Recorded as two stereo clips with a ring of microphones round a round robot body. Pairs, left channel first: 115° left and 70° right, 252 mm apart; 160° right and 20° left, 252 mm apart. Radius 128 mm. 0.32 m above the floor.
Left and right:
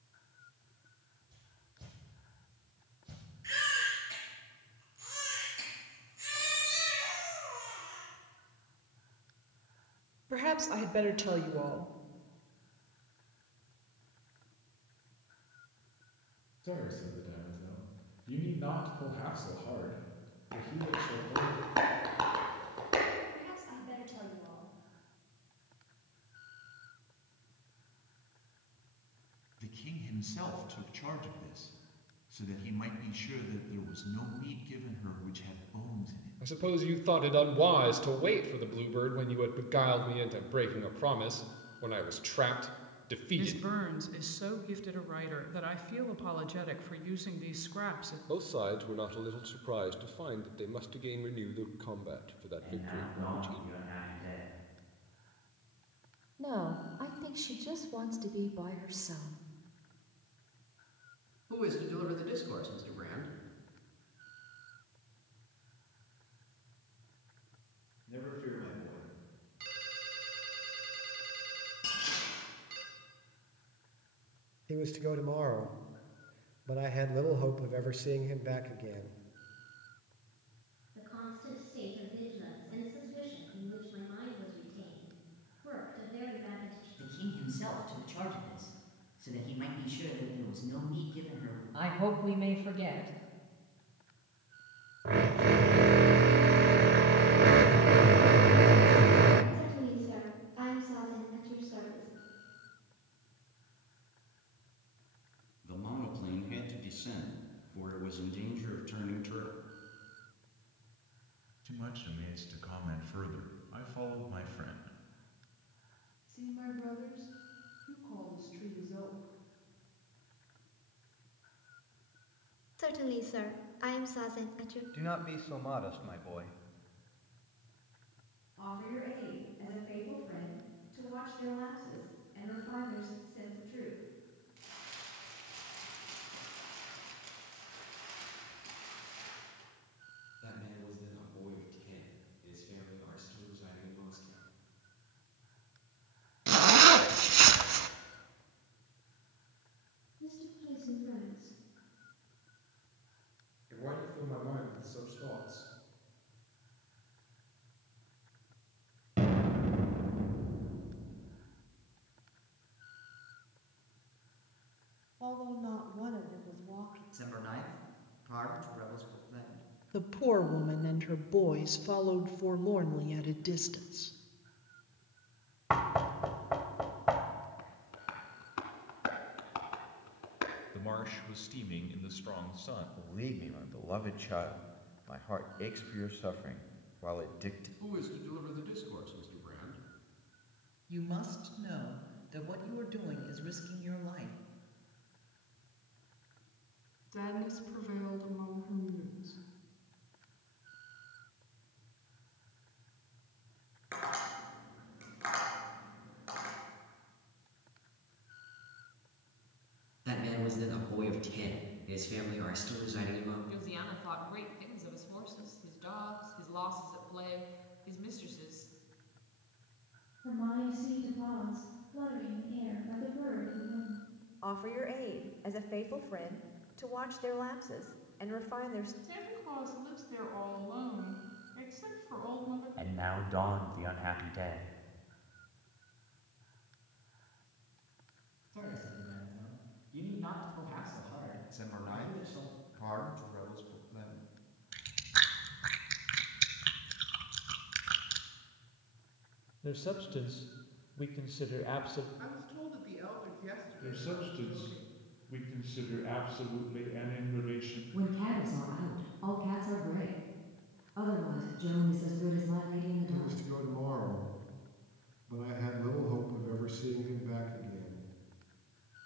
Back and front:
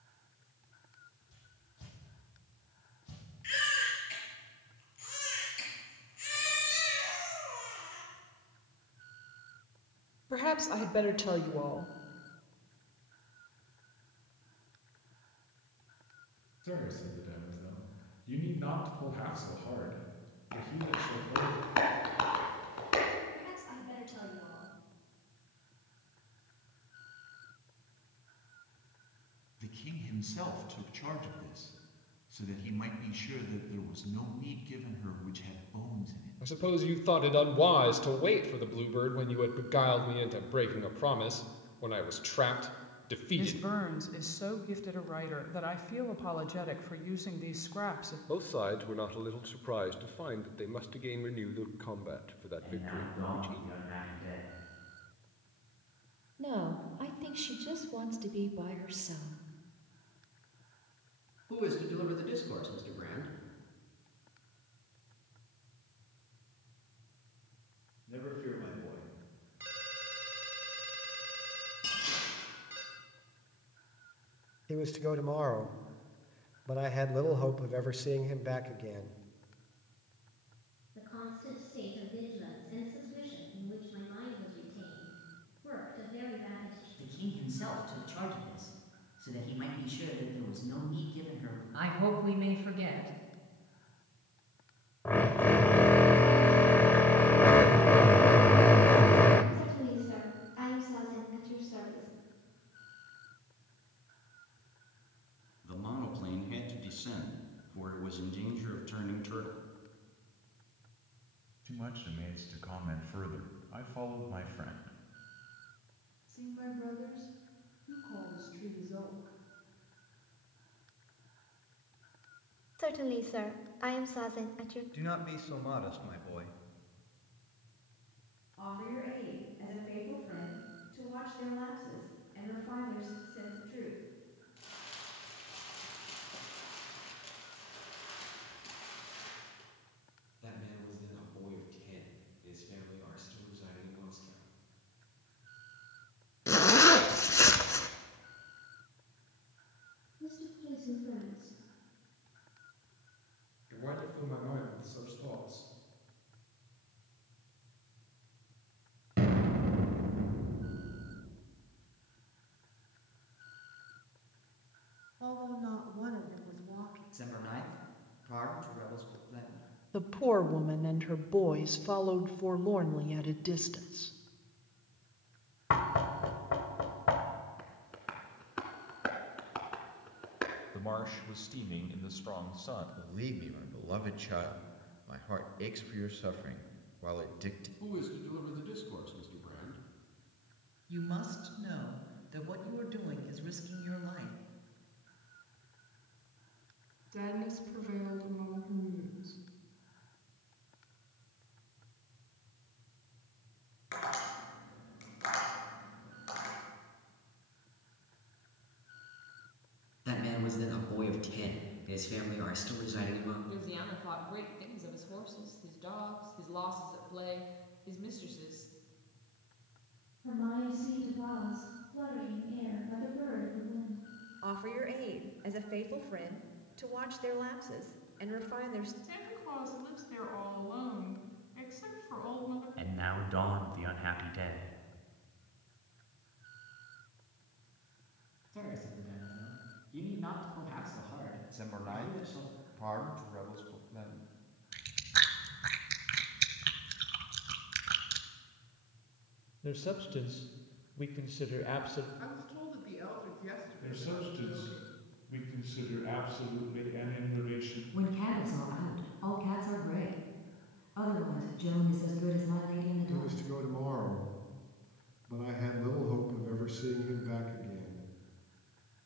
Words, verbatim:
Perhaps I had better tell you all. The king himself took charge of this, so that he might be sure that there was no meat given her which had bones in it. I suppose you thought it unwise to wait for the bluebird when you had beguiled me into breaking a promise, when I was trapped, defeated. Miss Burns is so gifted a writer that I feel apologetic for using these scraps of... Both sides were not a little surprised to find that they must again renew the combat for that and victory. I'm wrong, you're not dead. No, I think she just wants to be by herself. Who is to deliver the discourse, Mister Brand? Never fear, my boy. He was to go tomorrow, but I had little hope of ever seeing him back again. The constant state of vigilance and suspicion in which my mind was retained worked a very rapid... The king himself took charge of this, so that he might be sure that there was no meat given her... I hope we may forget. Certainly, sir. I am Sultan, at your service. The monoplane had to descend, for it was in danger of turning turtle. Too much remains to comment further. I followed my friend. See, my brothers, you call this tree his oak. Certainly, sir. I am Sazin, at your... Do not be so modest, my boy. Offer your aid, as a faithful friend, to watch their lapses and refine their sense of truth. That man was then a boy of ten, and his family are still residing in Moscow. This took place in France. And why do you fill my mind with such thoughts? Although not one of them was walking. December ninth, Prague to rebels threatened. The poor woman and her boys followed forlornly at a distance. The marsh was steaming in the strong sun. Believe me, my beloved child, my heart aches for your suffering, while it dictates... Who is to deliver the discourse, Mister Brand? You must know that what you are doing is risking your life. Sadness prevailed among her muse. That man was then a boy of ten, and his family are still residing in Moscow. Vinciana thought great things of his horses, his dogs, his losses at play, his mistresses. Her mind seemed to pause, fluttering in air like a bird in the wind. Offer your aid, as a faithful friend, to watch their lapses and refine their... Santa Claus lives there all alone, except for Old Mother... And now dawned the unhappy day. Sorry, said the Baron. You need not pull half so hard. December ninth, Prague to rebels threatened. Their substance we consider absolute. I was told at the elders yesterday. Their substance we consider absolutely and in relation. When candles are out, all cats are grey. Otherwise, Joan is as good as my lady in the dark. He was to go tomorrow, but I had little hope of ever seeing him back again.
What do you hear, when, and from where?
1.3 s a whoosh: 140° right, 7.5 m
3.4 s a baby crying: 145° right, 6.5 m
10.3 s a woman speaking: 100° right, 1.0 m
16.6 s a man speaking: straight behind, 5.5 m
20.5 s tapping: 145° right, 3.5 m
23.3 s a woman speaking: 130° right, 8.5 m
29.6 s a man speaking: 160° left, 2.5 m
36.4 s a man speaking: 110° right, 1.1 m
43.4 s a woman speaking: 80° right, 1.2 m
48.3 s a man speaking: 85° right, 0.9 m
52.6 s a man speaking: 115° right, 6 m
56.4 s a woman speaking: 5° right, 1.5 m
61.5 s a man speaking: 90° right, 4 m
68.1 s a man speaking: 160° left, 9 m
69.6 s a ringtone: 60° right, 3.5 m
71.8 s dishes clattering: 160° left, 6 m
74.7 s a man speaking: 65° right, 1.0 m
81.0 s a woman speaking: 105° right, 4.5 m
87.0 s a man speaking: 170° left, 6.5 m
91.7 s a man speaking: straight ahead, 1.8 m
95.0 s a drill: 80° right, 0.8 m
99.5 s a woman speaking: 140° right, 8.5 m
105.6 s a man speaking: 165° left, 3 m
111.7 s a man speaking: 55° right, 1.7 m
116.3 s a woman speaking: 170° left, 5.5 m
122.8 s a woman speaking: 120° left, 1.3 m
124.9 s a man speaking: 165° right, 1.6 m
128.6 s a woman speaking: 155° left, 7 m
134.6 s crumpling: 90° right, 4.5 m
140.4 s a man speaking: 170° left, 9 m
146.5 s a zipper: 80° right, 0.8 m
150.2 s a woman speaking: 125° left, 6 m
153.7 s a man speaking: 145° right, 6 m
159.2 s an explosion: 15° right, 2 m
165.2 s a woman speaking: 10° right, 2.5 m
167.1 s a man speaking: 100° right, 4.5 m
169.9 s a woman speaking: 120° left, 1.0 m
175.7 s knocking: 155° right, 1.6 m
177.6 s tapping: 115° left, 1.7 m
180.7 s a man speaking: 135° left, 1.4 m
183.0 s a man speaking: 35° left, 1.3 m
187.8 s a man speaking: 90° right, 2.5 m
190.9 s a woman speaking: 20° right, 2.5 m
197.1 s a woman speaking: 75° left, 2.5 m
203.9 s tapping: 150° right, 5 m
210.1 s a man speaking: 115° right, 3.5 m
213.5 s a woman speaking: 130° left, 3.5 m
220.2 s a woman speaking: 170° right, 6.5 m
224.4 s a woman speaking: 40° left, 1.5 m
229.0 s a woman speaking: 140° right, 3.5 m
232.8 s a man speaking: 5° left, 1.8 m
238.5 s a man speaking: 65° right, 4 m
241.5 s a man speaking: 105° left, 1.8 m
244.7 s chewing: 25° right, 0.9 m
249.6 s a man speaking: 165° left, 1.0 m
252.2 s a woman speaking: 110° right, 4 m
253.8 s a man speaking: 160° right, 5.5 m
257.9 s a woman speaking: 145° right, 3 m
263.1 s a man speaking: 65° right, 3.5 m